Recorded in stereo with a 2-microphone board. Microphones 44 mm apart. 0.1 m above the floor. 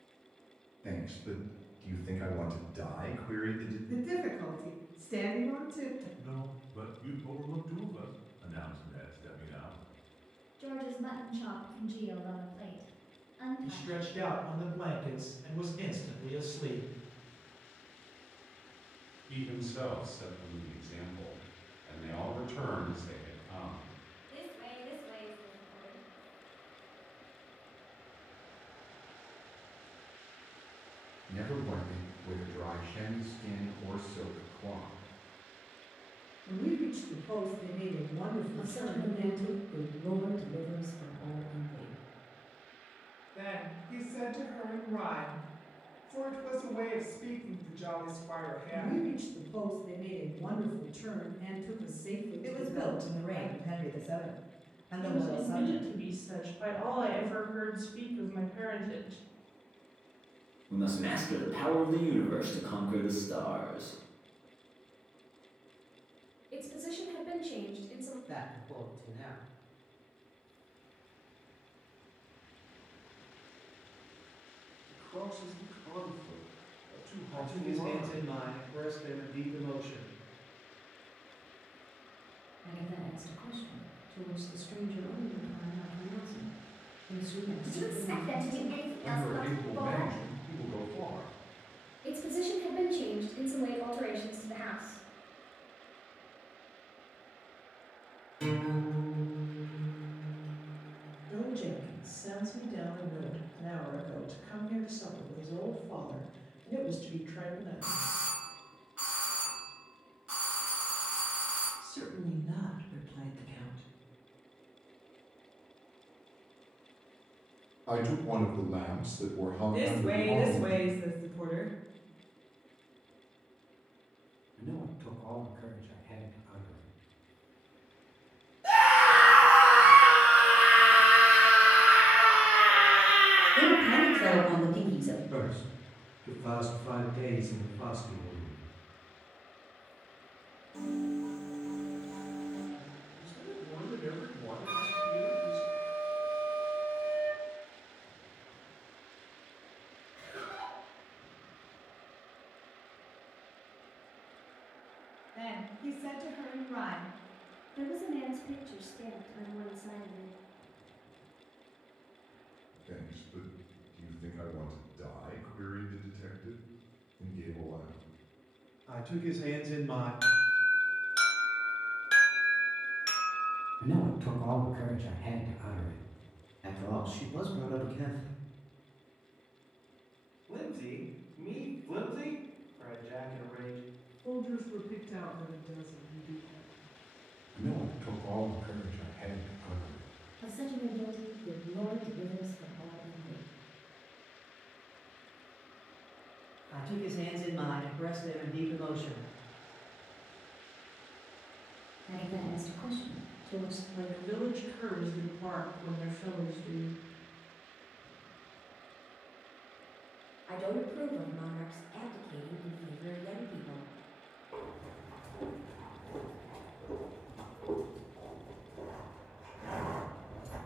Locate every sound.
0.8 s a man speaking: 15° right (ahead or behind), 1.7 m; by 3.8 s 20° right (ahead or behind), 2 m
3.9 s a woman speaking: 10° right (ahead or behind), 1.1 m
6.2 s a man speaking: 5° right (ahead or behind), 1.4 m
10.6 s a woman speaking: 5° left (ahead or behind), 1.4 m
13.6 s a man speaking: 20° right (ahead or behind), 1.3 m
19.3 s a man speaking: 5° left (ahead or behind), 1.3 m
24.3 s a woman speaking: 25° left (ahead or behind), 1.5 m
31.3 s a man speaking: centre (ahead or behind), 1.5 m
36.5 s a woman speaking: 5° left (ahead or behind), 1.6 m
38.6 s a woman speaking: 15° left (ahead or behind), 1.8 m
43.4 s a woman speaking: centre (ahead or behind), 1.7 m
48.7 s a woman speaking: 20° right (ahead or behind), 1.2 m
52.4 s a woman speaking: 20° left (ahead or behind), 1.3 m
55.0 s a woman speaking: centre (ahead or behind), 1.3 m
60.7 s a man speaking: 35° right (ahead or behind), 1.4 m
66.5 s a woman speaking: 10° left (ahead or behind), 1.4 m
68.3 s a man speaking: 35° left (ahead or behind), 1.7 m
74.9 s a man speaking: 15° right (ahead or behind), 1.3 m
77.3 s a man speaking: 10° right (ahead or behind), 1.6 m
82.6 s a woman speaking: 30° right (ahead or behind), 1.3 m
87.6 s a woman speaking: 15° right (ahead or behind), 1.7 m
89.0 s a man speaking: 10° left (ahead or behind), 1.8 m
92.0 s a woman speaking: 30° right (ahead or behind), 1.3 m
98.4 s a guitar: 10° left (ahead or behind), 1.4 m
101.3 s a woman speaking: 30° left (ahead or behind), 1.6 m
107.8 s a doorbell: 20° right (ahead or behind), 1.5 m
111.8 s a woman speaking: 30° right (ahead or behind), 1.6 m
117.9 s a man speaking: 35° right (ahead or behind), 1.8 m
119.7 s a woman speaking: 15° right (ahead or behind), 1.1 m
124.6 s a man speaking: 55° right (ahead or behind), 1.7 m
128.6 s a scream: 35° right (ahead or behind), 1.8 m
133.6 s a woman speaking: 15° left (ahead or behind), 1.6 m
135.3 s a man speaking: 45° right (ahead or behind), 1.9 m
140.7 s a piano: 5° left (ahead or behind), 0.7 m
142.8 s a man speaking: centre (ahead or behind), 1.7 m
144.7 s a flute: 30° right (ahead or behind), 0.9 m
150.1 s laughter: 30° right (ahead or behind), 1.3 m
155.3 s a woman speaking: 10° left (ahead or behind), 1.1 m
157.8 s a woman speaking: 10° left (ahead or behind), 1.1 m
162.9 s a man speaking: 25° right (ahead or behind), 1.5 m
168.9 s a man speaking: 15° left (ahead or behind), 1.1 m
170.2 s an alarm: 15° left (ahead or behind), 0.8 m
173.8 s a man speaking: 5° right (ahead or behind), 1.6 m
176.6 s a man speaking: 35° left (ahead or behind), 1.7 m
180.5 s a man speaking: 25° right (ahead or behind), 2.0 m
184.2 s a woman speaking: 45° left (ahead or behind), 1.7 m
187.5 s a man speaking: 40° right (ahead or behind), 1.5 m
190.4 s a woman speaking: 10° right (ahead or behind), 1.2 m
196.7 s a man speaking: 25° left (ahead or behind), 1.1 m
202.1 s a woman speaking: 15° right (ahead or behind), 1.5 m
203.9 s a woman speaking: 30° right (ahead or behind), 1.4 m
210.5 s a woman speaking: 20° left (ahead or behind), 1.4 m
214.5 s breathing: 15° right (ahead or behind), 1.5 m